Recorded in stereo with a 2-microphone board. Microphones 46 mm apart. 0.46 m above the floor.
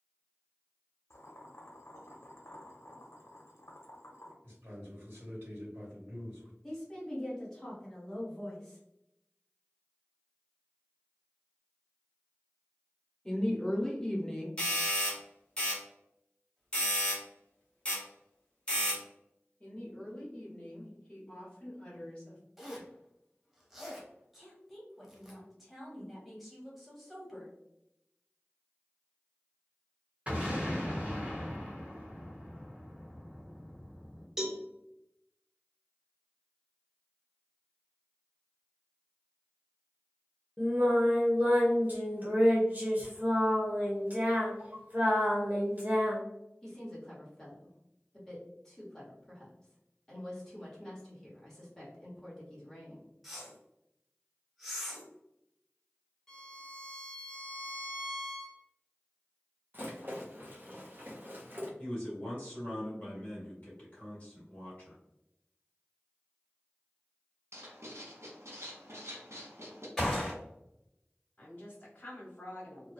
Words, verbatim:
These plans were facilitated by the news. These men began to talk in a low voice. In the early evening, in the early evening, he often utters a Can't think what you want to tell me that makes you look so sober. My London Bridge is falling down, falling down. He seems a clever fellow. A bit too clever, perhaps. And was too much master here, I suspect, in Portuguese reign. He was at once surrounded by men who kept a constant watch on him. I'm just a common frog in the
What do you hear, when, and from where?
1.1 s boiling: 70° left (ahead or behind), 0.7 m
4.4 s a man speaking: 60° right (ahead or behind), 1.7 m
6.6 s a woman speaking: 10° left (ahead or behind), 1.1 m
13.2 s a woman speaking: 10° left (ahead or behind), 0.7 m
14.6 s a doorbell: 20° left (ahead or behind), 1.3 m
19.6 s a woman speaking: 25° left (ahead or behind), 1.4 m
22.6 s a zipper: 5° right (ahead or behind), 0.7 m
24.3 s a woman speaking: 5° right (ahead or behind), 1.0 m
30.3 s an explosion: 30° right (ahead or behind), 1.6 m
34.4 s a cowbell: 10° right (ahead or behind), 0.6 m
40.6 s singing: 35° right (ahead or behind), 1.1 m
46.6 s a woman speaking: 10° left (ahead or behind), 1.2 m
53.2 s a whoosh: centre (ahead or behind), 1.0 m
56.3 s a violin: 10° left (ahead or behind), 0.8 m
59.7 s a rattle: 50° right (ahead or behind), 0.9 m
61.8 s a man speaking: 35° left (ahead or behind), 1.8 m
67.5 s writing: 75° right (ahead or behind), 0.8 m
70.0 s a gunshot: 5° left (ahead or behind), 1.6 m
71.4 s a woman speaking: 25° left (ahead or behind), 1.8 m